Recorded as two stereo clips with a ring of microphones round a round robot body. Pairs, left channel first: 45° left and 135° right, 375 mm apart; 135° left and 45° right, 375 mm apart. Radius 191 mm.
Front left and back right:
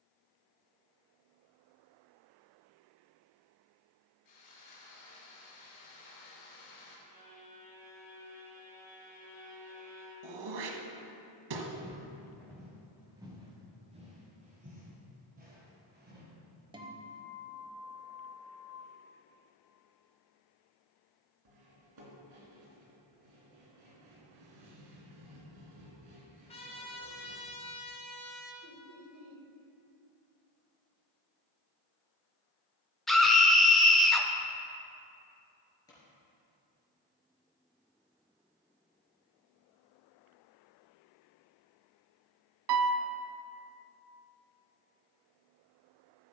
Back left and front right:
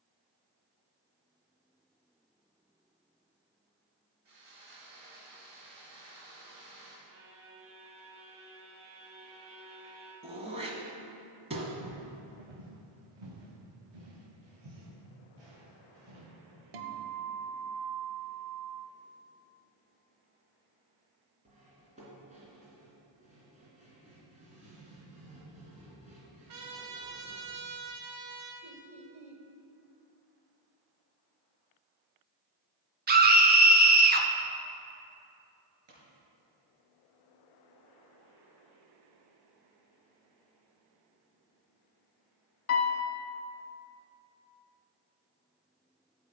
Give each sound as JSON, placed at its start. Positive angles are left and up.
{"t": 4.2, "sound": "sawing", "azimuth_deg": 10, "distance_m": 4.0}
{"t": 7.1, "sound": "a violin", "azimuth_deg": -70, "distance_m": 3.0}
{"t": 10.2, "sound": "throat clearing", "azimuth_deg": -120, "distance_m": 1.3}
{"t": 11.8, "sound": "footsteps", "azimuth_deg": -30, "distance_m": 1.6}
{"t": 16.7, "sound": "a guitar", "azimuth_deg": -60, "distance_m": 1.0}
{"t": 21.4, "sound": "cutlery clinking", "azimuth_deg": -115, "distance_m": 3.0}
{"t": 26.5, "sound": "a trumpet", "azimuth_deg": -25, "distance_m": 1.9}
{"t": 28.6, "sound": "laughter", "azimuth_deg": -115, "distance_m": 1.5}
{"t": 33.1, "sound": "a scream", "azimuth_deg": -45, "distance_m": 1.0}
{"t": 35.9, "sound": "a pop", "azimuth_deg": -35, "distance_m": 4.0}
{"t": 42.7, "sound": "a piano", "azimuth_deg": -170, "distance_m": 0.8}